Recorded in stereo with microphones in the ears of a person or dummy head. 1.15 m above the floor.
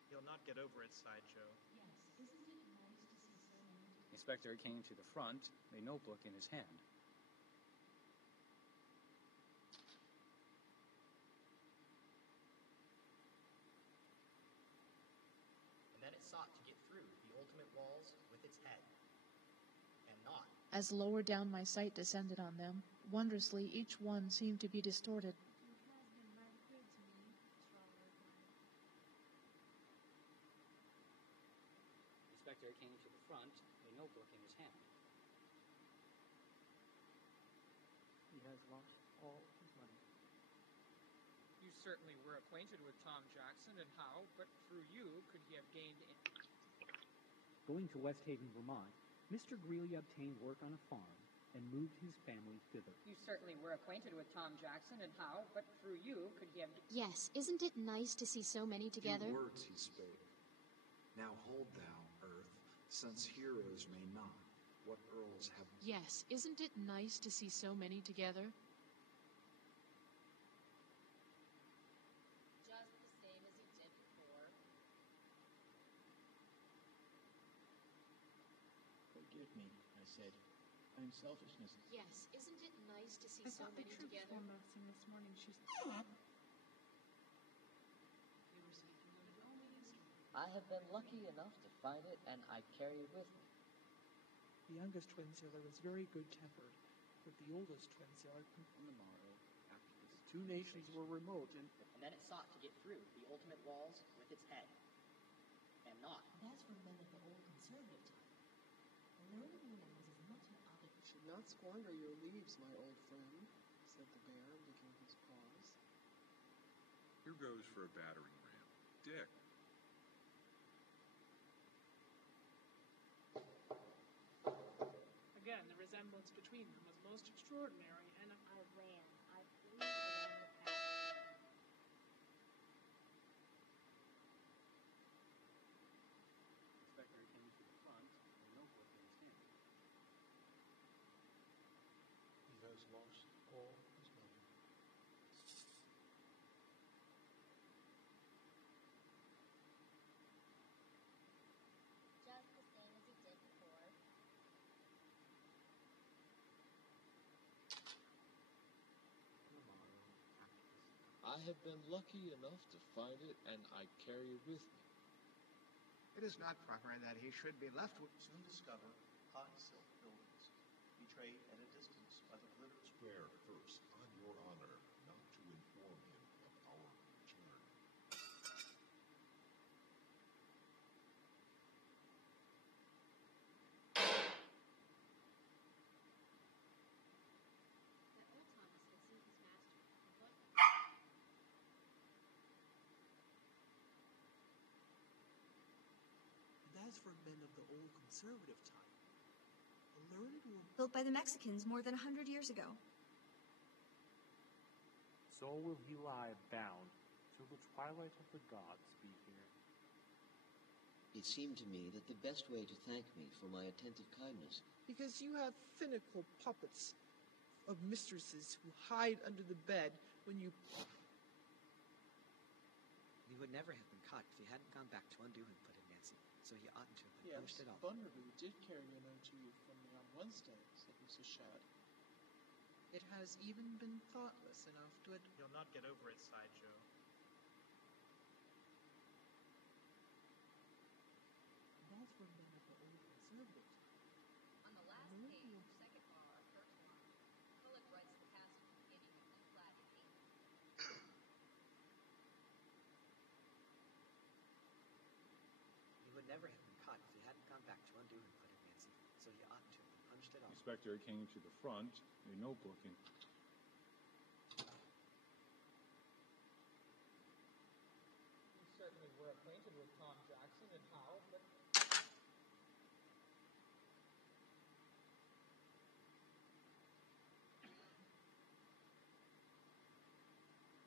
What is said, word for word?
He'll not get over it, Sideshow. Yes, isn't it nice to see so many... The inspector came to the front, a notebook in his hand. And then it sought to get through the ultimate walls with its head. And not. As lower down my sight descended on them, wondrously each one seemed to be distorted. The inspector came to the front, a notebook in his hand. He has lost all his money. You certainly were acquainted with Tom Jackson, and how, but through you, could he have gained... In- Going to West Haven, Vermont, Mister Greeley obtained work on a farm and moved his family thither. You certainly were acquainted with Tom Jackson, and how, but through you, could he have... Yes, isn't it nice to see so many together? Few words he spake. Now hold thou, earth, since heroes may not, what earls have... Yes, isn't it nice to see so many together? Just the same as he did before. Forgive me, I said. I'm selfishness. Yes, isn't it nice to see I so many together? I thought the troops were massing this morning. She's... I have been lucky enough to find it, and I carry it with me. The youngest twin sailor was very good-tempered, but the oldest twin sailor... On the morrow, after this... Two nations were remote, and... And then it sought to get through the ultimate walls with its head. And not. That's for men of the old conservative time. The learned woman was as much an object... You should not squander your leaves, my old friend, said the bear, licking his paws. Here goes for a battering ram. Dick. Again, the resemblance between them was most extraordinary, and I ran. I flew along the path. The inspector came to the front, a notebook in his hand. He has lost all his money. Just the same as he did before. I have been lucky enough to find it, and I carry it with me. It is not proper that he should be left with... Soon discover high silk buildings, betrayed at a distance by the glitter. Swear first, on your honor, not to inform him of our return. That old Thomas had seen his master. As for men of the old conservative time, a learned woman... Built by the Mexicans more than a hundred years ago. So will he lie bound till the twilight of the gods be here. It seemed to me that the best way to thank me for my attentive kindness... Because you have finical puppets of mistresses who hide under the bed when you... He would never have been caught if he hadn't gone back to undo him, put in Nancy. So he oughtn't to have been punished at all. Yes, Bunderby did carry a note to you from me on Wednesday, said Missus Shadd. It has even been thoughtless enough to... Ad- You'll not get over it, Sideshow. That's from men of the old conservative time. On the last mm-hmm. page, second bar, first line, Kullak writes the passage beginning of E flat and eight. He would never have been caught if he hadn't gone back to undo him, put in Nancy. So he oughtn't to have been punished at all. The inspector came to the front, a notebook in... You certainly were acquainted with Tom Jackson and how, but...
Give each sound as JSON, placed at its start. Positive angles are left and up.
{"t": 0.1, "sound": "a man speaking", "side_deg": 85, "distance_m": 1.2}
{"t": 1.7, "sound": "a woman speaking", "side_deg": -45, "distance_m": 8.0}
{"t": 4.1, "sound": "a man speaking", "side_deg": 15, "distance_m": 0.7}
{"t": 9.7, "sound": "a camera shutter", "side_deg": -5, "distance_m": 8.5}
{"t": 15.9, "sound": "a man speaking", "side_deg": -70, "distance_m": 3.5}
{"t": 20.7, "sound": "a woman speaking", "side_deg": -15, "distance_m": 0.6}
{"t": 25.5, "sound": "a woman speaking", "side_deg": -75, "distance_m": 3.0}
{"t": 32.3, "sound": "a man speaking", "side_deg": -30, "distance_m": 1.5}
{"t": 38.3, "sound": "a man speaking", "side_deg": 15, "distance_m": 1.0}
{"t": 41.6, "sound": "a woman speaking", "side_deg": -55, "distance_m": 0.7}
{"t": 46.2, "sound": "a gasp", "side_deg": -60, "distance_m": 0.7}
{"t": 47.7, "sound": "a man speaking", "side_deg": 40, "distance_m": 0.5}
{"t": 53.0, "sound": "a woman speaking", "side_deg": -10, "distance_m": 2.0}
{"t": 56.9, "sound": "a woman speaking", "side_deg": -20, "distance_m": 0.6}
{"t": 59.0, "sound": "a man speaking", "side_deg": -75, "distance_m": 3.5}
{"t": 65.8, "sound": "a woman speaking", "side_deg": -80, "distance_m": 0.6}
{"t": 72.6, "sound": "a woman speaking", "side_deg": -85, "distance_m": 5.0}
{"t": 79.1, "sound": "a man speaking", "side_deg": -40, "distance_m": 2.5}
{"t": 81.9, "sound": "a woman speaking", "side_deg": -60, "distance_m": 4.5}
{"t": 83.4, "sound": "a woman speaking", "side_deg": 60, "distance_m": 1.5}
{"t": 85.7, "sound": "a cupboard door", "side_deg": 30, "distance_m": 1.2}
{"t": 88.5, "sound": "a woman speaking", "side_deg": -85, "distance_m": 9.0}
{"t": 90.3, "sound": "a man speaking", "side_deg": -25, "distance_m": 1.5}
{"t": 94.7, "sound": "a woman speaking", "side_deg": 35, "distance_m": 0.9}
{"t": 98.8, "sound": "a man speaking", "side_deg": -55, "distance_m": 2.5}
{"t": 100.1, "sound": "a man speaking", "side_deg": -10, "distance_m": 0.8}
{"t": 101.9, "sound": "a man speaking", "side_deg": -5, "distance_m": 3.5}
{"t": 106.3, "sound": "a woman speaking", "side_deg": -25, "distance_m": 8.0}
{"t": 111.0, "sound": "a woman speaking", "side_deg": -25, "distance_m": 1.8}
{"t": 117.2, "sound": "a man speaking", "side_deg": 55, "distance_m": 1.1}
{"t": 123.3, "sound": "knocking", "side_deg": -20, "distance_m": 2.0}
{"t": 125.3, "sound": "a woman speaking", "side_deg": -65, "distance_m": 2.5}
{"t": 128.5, "sound": "a woman speaking", "side_deg": -65, "distance_m": 2.0}
{"t": 129.8, "sound": "a fire alarm", "side_deg": 0, "distance_m": 5.5}
{"t": 136.8, "sound": "a man speaking", "side_deg": -70, "distance_m": 2.5}
{"t": 142.5, "sound": "a man speaking", "side_deg": -30, "distance_m": 4.5}
{"t": 145.3, "sound": "a rattle", "side_deg": -30, "distance_m": 2.5}
{"t": 152.2, "sound": "a woman speaking", "side_deg": -10, "distance_m": 5.5}
{"t": 157.7, "sound": "a camera shutter", "side_deg": -30, "distance_m": 2.5}
{"t": 159.4, "sound": "a man speaking", "side_deg": -75, "distance_m": 4.0}
{"t": 161.2, "sound": "a man speaking", "side_deg": 30, "distance_m": 1.0}
{"t": 166.2, "sound": "a man speaking", "side_deg": 80, "distance_m": 1.4}
{"t": 168.2, "sound": "a man speaking", "side_deg": -20, "distance_m": 8.0}
{"t": 172.8, "sound": "a man speaking", "side_deg": -50, "distance_m": 6.0}
{"t": 178.1, "sound": "dishes clattering", "side_deg": -80, "distance_m": 2.5}
{"t": 183.9, "sound": "a gunshot", "side_deg": -5, "distance_m": 2.5}
{"t": 188.2, "sound": "a woman speaking", "side_deg": -55, "distance_m": 3.5}
{"t": 190.6, "sound": "a dog barking", "side_deg": -50, "distance_m": 2.5}
{"t": 196.7, "sound": "a woman speaking", "side_deg": 90, "distance_m": 1.1}
{"t": 200.8, "sound": "a woman speaking", "side_deg": 85, "distance_m": 0.8}
{"t": 205.3, "sound": "a man speaking", "side_deg": 15, "distance_m": 0.9}
{"t": 211.1, "sound": "a man speaking", "side_deg": 30, "distance_m": 1.8}
{"t": 214.9, "sound": "a woman speaking", "side_deg": -55, "distance_m": 0.6}
{"t": 220.6, "sound": "a whoosh", "side_deg": -25, "distance_m": 5.0}
{"t": 223.3, "sound": "a man speaking", "side_deg": -70, "distance_m": 0.9}
{"t": 227.2, "sound": "a woman speaking", "side_deg": -30, "distance_m": 2.5}
{"t": 232.9, "sound": "a woman speaking", "side_deg": -80, "distance_m": 2.0}
{"t": 235.4, "sound": "a man speaking", "side_deg": 85, "distance_m": 1.3}
{"t": 241.8, "sound": "a woman speaking", "side_deg": -80, "distance_m": 1.9}
{"t": 244.6, "sound": "a woman speaking", "side_deg": -85, "distance_m": 5.5}
{"t": 250.8, "sound": "a cough", "side_deg": -55, "distance_m": 5.5}
{"t": 256.0, "sound": "a man speaking", "side_deg": -85, "distance_m": 3.0}
{"t": 260.5, "sound": "a man speaking", "side_deg": 5, "distance_m": 0.9}
{"t": 263.1, "sound": "a microwave", "side_deg": -35, "distance_m": 8.0}
{"t": 268.5, "sound": "a woman speaking", "side_deg": -35, "distance_m": 4.0}
{"t": 271.7, "sound": "a camera shutter", "side_deg": 80, "distance_m": 1.0}
{"t": 277.6, "sound": "a cough", "side_deg": 5, "distance_m": 9.5}